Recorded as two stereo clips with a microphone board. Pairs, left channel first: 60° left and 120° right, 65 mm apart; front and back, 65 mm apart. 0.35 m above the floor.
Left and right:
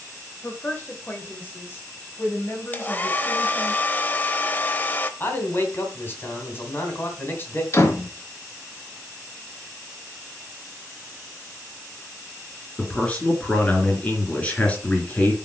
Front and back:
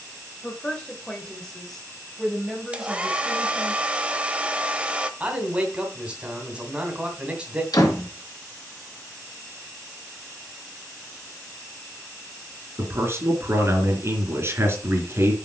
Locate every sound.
0.4 s a woman speaking: 40° left, 1.5 m; by 3.7 s 105° left, 2.5 m
2.7 s a hair dryer: 115° left, 0.7 m
5.2 s a man speaking: 110° left, 2.5 m
7.7 s a door slam: 10° left, 3 m
12.8 s a man speaking: 130° left, 4 m